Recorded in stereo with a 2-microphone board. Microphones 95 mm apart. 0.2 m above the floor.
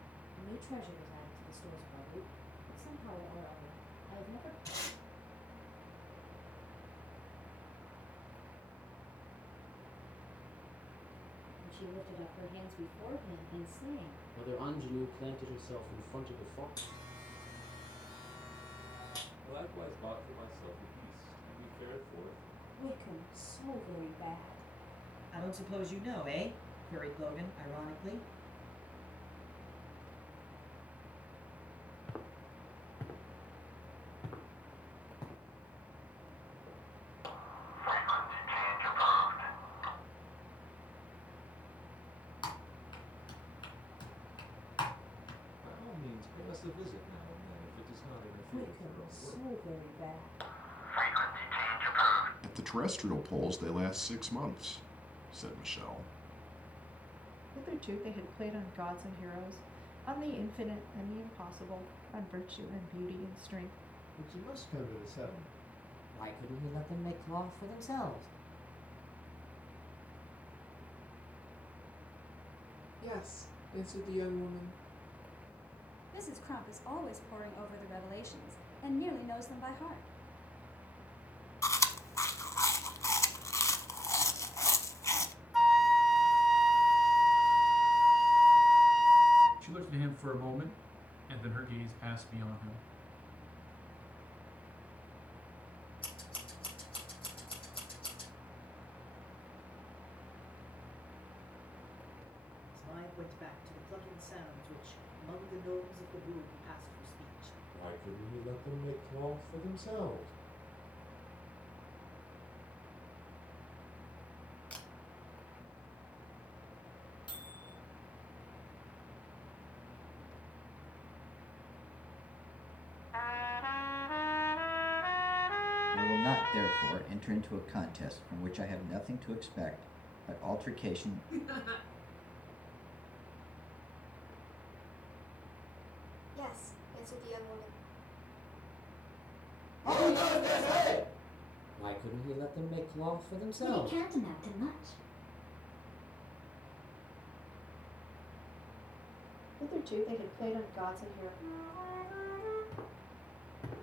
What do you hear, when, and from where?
0.4 s a woman speaking: 50° left (ahead or behind), 5 m
4.7 s tape being pulled: 40° left (ahead or behind), 5.5 m
11.6 s a woman speaking: 65° left (ahead or behind), 5 m
14.3 s a woman speaking: 65° left (ahead or behind), 3.5 m
16.8 s a buzzer: 45° left (ahead or behind), 4 m
19.4 s a man speaking: 60° left (ahead or behind), 5 m
22.8 s a woman speaking: 65° left (ahead or behind), 3.5 m
25.3 s a man speaking: centre (ahead or behind), 2.5 m
32.1 s footsteps: 10° left (ahead or behind), 1.4 m; by 36.8 s 55° left (ahead or behind), 4 m
37.2 s a man speaking: 40° left (ahead or behind), 4.5 m
42.4 s typing on a keyboard: 55° left (ahead or behind), 2.5 m
45.6 s a man speaking: 50° left (ahead or behind), 3.5 m
48.5 s a woman speaking: 70° left (ahead or behind), 4.5 m
50.4 s a man speaking: 15° left (ahead or behind), 2.5 m
52.4 s a man speaking: 5° right (ahead or behind), 1.2 m
57.5 s a woman speaking: 15° right (ahead or behind), 1.3 m
64.2 s a man speaking: 65° left (ahead or behind), 6 m
66.2 s a man speaking: 35° left (ahead or behind), 1.6 m
73.0 s a woman speaking: 70° left (ahead or behind), 3.5 m
76.1 s a woman speaking: 30° left (ahead or behind), 1.3 m
81.6 s chewing: 30° left (ahead or behind), 0.7 m
85.5 s a flute: centre (ahead or behind), 0.8 m
89.6 s a man speaking: 10° right (ahead or behind), 2 m
96.0 s scissors: 70° left (ahead or behind), 6 m
102.7 s a man speaking: 15° left (ahead or behind), 3 m
107.7 s a man speaking: 65° left (ahead or behind), 3.5 m
114.7 s a camera shutter: 15° left (ahead or behind), 1.9 m
117.3 s a microwave: 55° left (ahead or behind), 2.0 m
123.1 s a trumpet: 25° left (ahead or behind), 0.8 m
125.9 s a man speaking: 10° right (ahead or behind), 1.2 m
131.3 s laughter: 40° left (ahead or behind), 3.5 m
136.3 s a woman speaking: 70° left (ahead or behind), 6.5 m
139.8 s a shout: 35° left (ahead or behind), 1.9 m
141.8 s a man speaking: 70° left (ahead or behind), 2.5 m
143.6 s a woman speaking: 35° left (ahead or behind), 4 m
149.6 s a woman speaking: 70° left (ahead or behind), 5.5 m
151.4 s a flute: 70° left (ahead or behind), 5.5 m
152.7 s footsteps: 40° left (ahead or behind), 5 m; by 153.8 s 45° left (ahead or behind), 4 m